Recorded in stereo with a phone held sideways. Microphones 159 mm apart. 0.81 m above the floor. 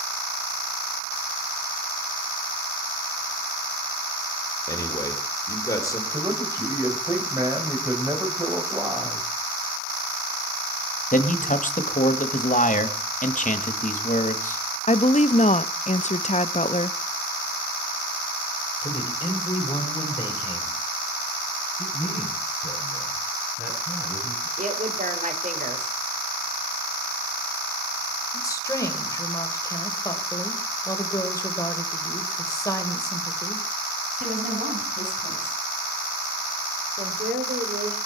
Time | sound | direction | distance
4.7 | a man speaking | 20° left (ahead or behind) | 3.5 m
6.1 | a man speaking | 20° right (ahead or behind) | 4 m
11.1 | a man speaking | 50° left (ahead or behind) | 1.6 m
14.8 | a woman speaking | 45° left (ahead or behind) | 0.6 m
18.8 | a man speaking | 35° left (ahead or behind) | 4.5 m
21.8 | a man speaking | 15° right (ahead or behind) | 8 m
24.6 | a woman speaking | 55° right (ahead or behind) | 3.5 m
28.3 | a woman speaking | 20° left (ahead or behind) | 3 m
34.2 | a woman speaking | 60° right (ahead or behind) | 7.5 m
37.0 | a woman speaking | 75° right (ahead or behind) | 3 m